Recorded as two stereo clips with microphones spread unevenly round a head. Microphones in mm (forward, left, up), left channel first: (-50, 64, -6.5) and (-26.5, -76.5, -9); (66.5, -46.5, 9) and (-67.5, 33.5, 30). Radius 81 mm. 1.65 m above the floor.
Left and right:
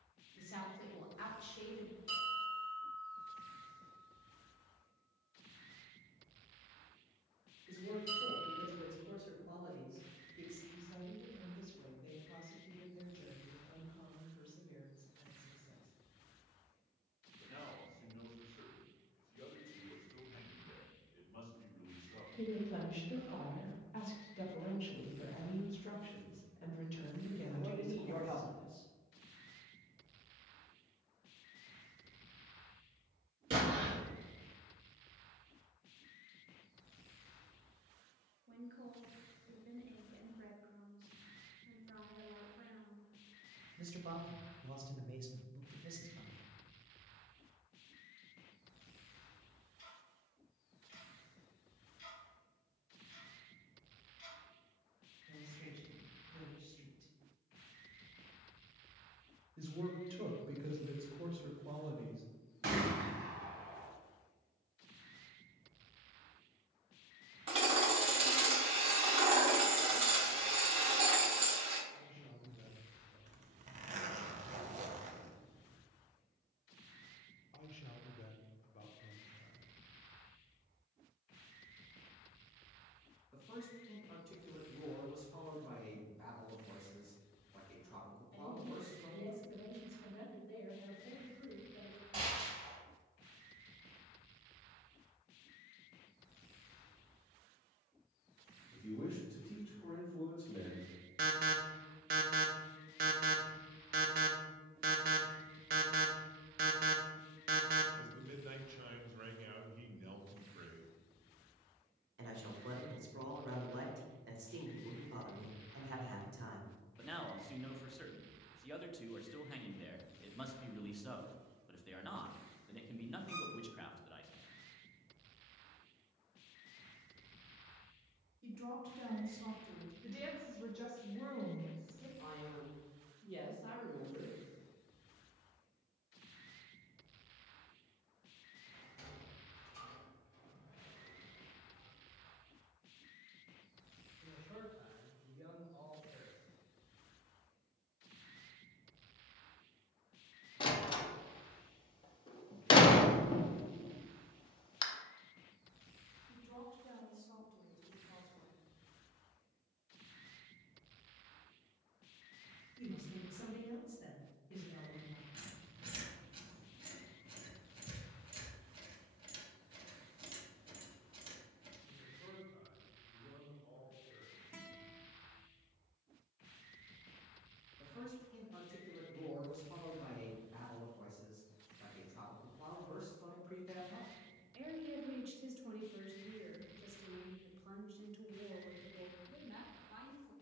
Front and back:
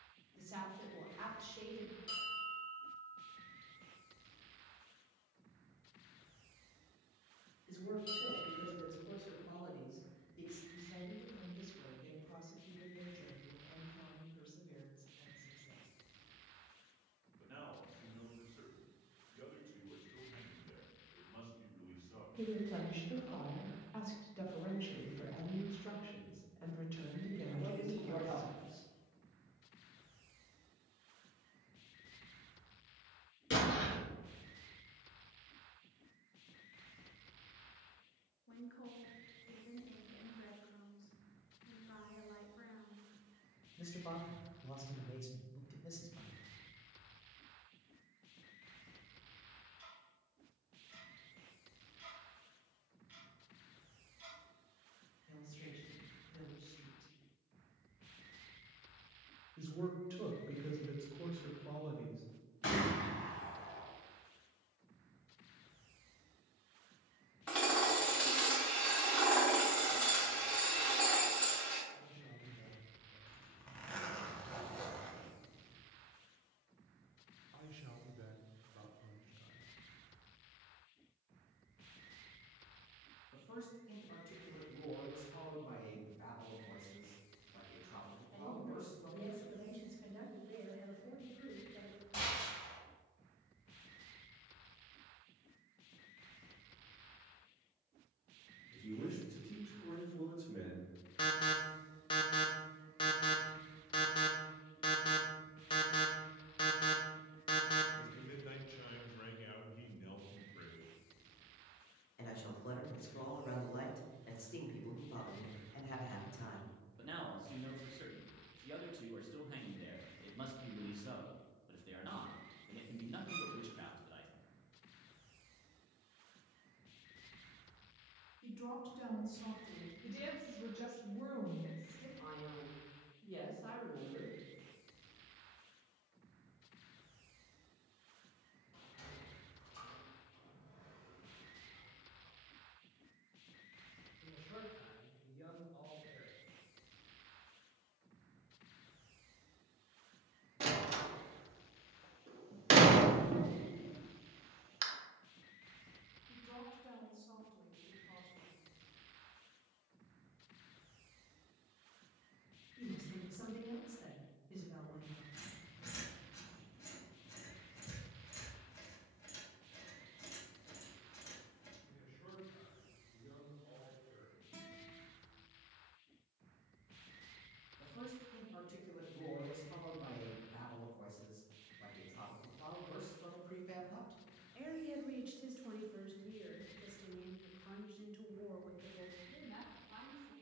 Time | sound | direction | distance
0.4 | a woman speaking | 80° left | 1.3 m
2.1 | a bell | 35° left | 1.1 m
7.7 | a man speaking | 45° right | 1.8 m
10.7 | a woman speaking | 35° left | 1.1 m
17.4 | a man speaking | 70° left | 1.3 m
22.4 | a woman speaking | 45° left | 1.1 m
27.5 | a man speaking | 35° left | 1.8 m
33.5 | an explosion | 20° right | 1.4 m
38.5 | a woman speaking | 40° right | 0.7 m
43.8 | a man speaking | 105° right | 0.8 m
49.8 | ticking | 75° left | 1.1 m
55.3 | a woman speaking | 45° right | 1.6 m
59.6 | a man speaking | 135° right | 0.9 m
62.6 | a gunshot | 45° right | 1.1 m
67.5 | hammering | 120° right | 0.7 m
71.9 | a man speaking | 70° left | 1.7 m
73.3 | a zipper | 115° right | 0.5 m
77.5 | a man speaking | 135° left | 0.6 m
83.3 | a man speaking | 10° left | 1.5 m
88.3 | a woman speaking | 70° left | 1.9 m
92.1 | a gunshot | 55° right | 1.7 m
98.7 | a man speaking | 20° left | 1.6 m
101.2 | an alarm | 80° right | 0.5 m
108.0 | a man speaking | 60° right | 0.5 m
112.2 | a man speaking | 55° right | 0.9 m
117.0 | a man speaking | 175° right | 0.6 m
123.3 | a violin | 150° right | 0.6 m
128.4 | a woman speaking | 40° right | 1.3 m
130.0 | a woman speaking | 5° left | 0.6 m
132.2 | a man speaking | 40° left | 1.2 m
138.7 | a sliding door | 25° left | 1.2 m
144.2 | a man speaking | 15° right | 1.1 m
150.6 | a door slam | 135° left | 0.5 m
156.3 | a woman speaking | 55° left | 1.5 m
162.8 | a woman speaking | 65° left | 1.6 m
165.3 | a squeak | 105° right | 0.6 m
171.9 | a man speaking | 5° left | 1.9 m
174.5 | a guitar | 150° right | 0.8 m
177.8 | a man speaking | 10° left | 1.4 m
184.6 | a woman speaking | 125° right | 0.8 m
189.3 | a woman speaking | 10° right | 1.3 m